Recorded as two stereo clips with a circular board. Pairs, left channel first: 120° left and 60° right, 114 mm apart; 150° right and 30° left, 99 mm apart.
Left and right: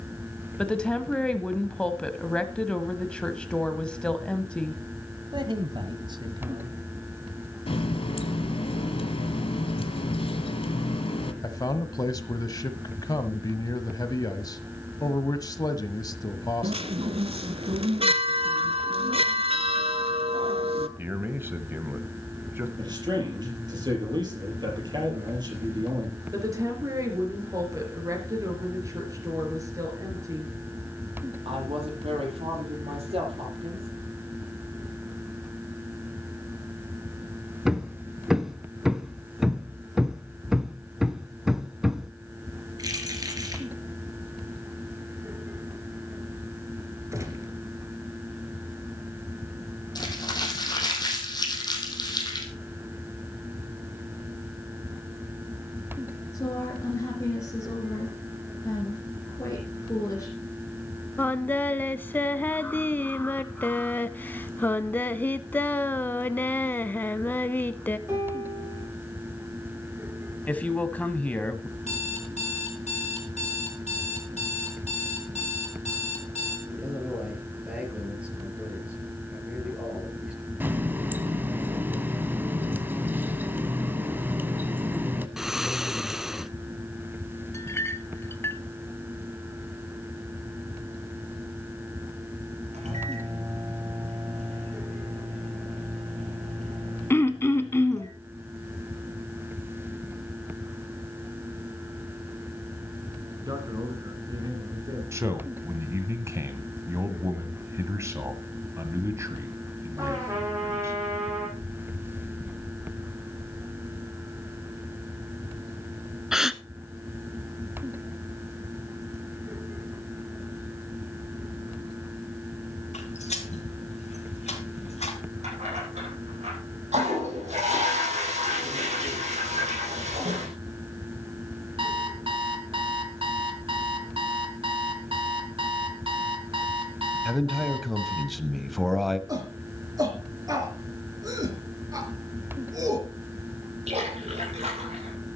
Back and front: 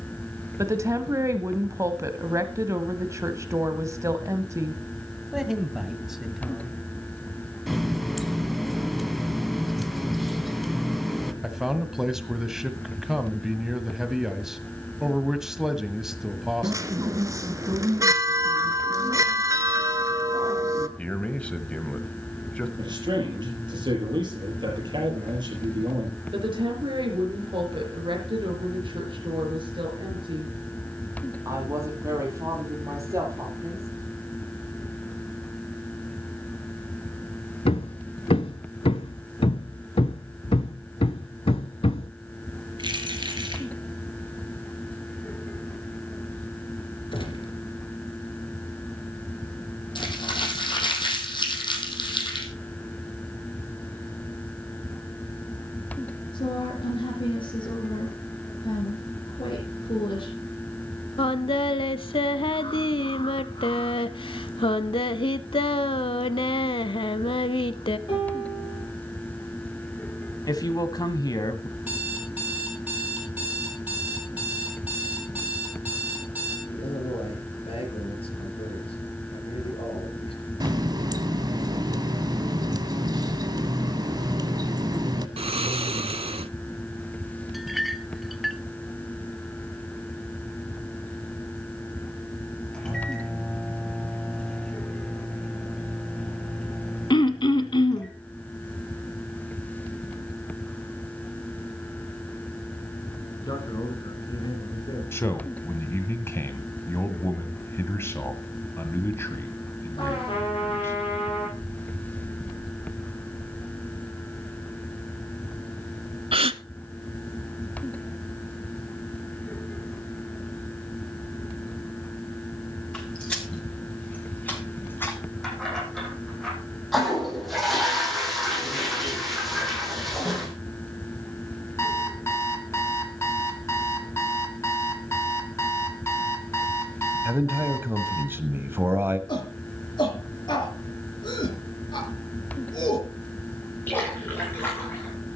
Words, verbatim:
But the temporary wooden pulpit erected over the church door was still empty. Let him bite, said Tom. I found a place where the ship could come and be near the heavy ice, over which sledging is still possible. Dear me, said Gimlet. Just it's strange, to say the least of it, that the catamaran should be the only. But the temporary wooden pulpit erected over the church door was still empty. I wasn't very fond of it myself, Hopkins. So our unhappiness is over. I'm quite foolish. Honda lesa hadimata, honda hitona hamavita. If you will come here. Illinois, bag limits and birds are nearly all. So, when the evening came, the old woman hid herself under the tree and waited. Have entire confidence in me, for I... Uh, uh, uh, uh, uh, uh.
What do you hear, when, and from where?
0.6 s a woman speaking: 45° left, 1.0 m
5.3 s a man speaking: 50° right, 1.6 m
7.7 s a running tap: 120° left, 1.4 m
11.4 s a man speaking: 110° left, 1.3 m
16.6 s a chime: 25° right, 0.8 m
21.0 s a man speaking: 90° right, 1.0 m
22.8 s a man speaking: 10° right, 6 m
26.3 s a woman speaking: straight ahead, 4.5 m
31.4 s a woman speaking: 30° right, 6.5 m
37.6 s hammering: 145° right, 0.6 m
42.8 s keys jangling: 5° right, 3 m
47.1 s a gunshot: 125° right, 2.5 m
50.0 s crumpling: 175° left, 3.5 m
56.3 s a woman speaking: 175° right, 3.5 m
61.2 s singing: 170° right, 0.6 m
68.1 s a piano: 125° right, 8 m
70.5 s a man speaking: 170° right, 1.3 m
71.8 s an alarm clock: 105° left, 3.5 m
76.7 s a man speaking: 140° right, 5.5 m
80.6 s a running tap: 5° left, 1.1 m
85.4 s snoring: 25° left, 0.5 m
87.5 s a clink: 115° left, 0.6 m
92.7 s a microwave: 70° right, 5.5 m
97.1 s throat clearing: 175° right, 1.3 m
103.4 s a man speaking: 110° right, 3 m
105.1 s a man speaking: 105° right, 1.7 m
110.0 s a trumpet: 120° right, 9 m
111.6 s an explosion: 130° right, 10 m
116.3 s a gasp: 25° left, 0.7 m
122.9 s footsteps: 130° left, 5 m; by 125.2 s 140° left, 3.5 m
125.4 s keys jangling: 65° right, 8 m
126.9 s a toilet flushing: 60° right, 6 m
131.8 s an alarm clock: 90° right, 1.5 m
137.2 s a man speaking: 30° left, 0.9 m
139.3 s a shout: 115° right, 4.5 m
143.9 s a splash: 80° right, 8.5 m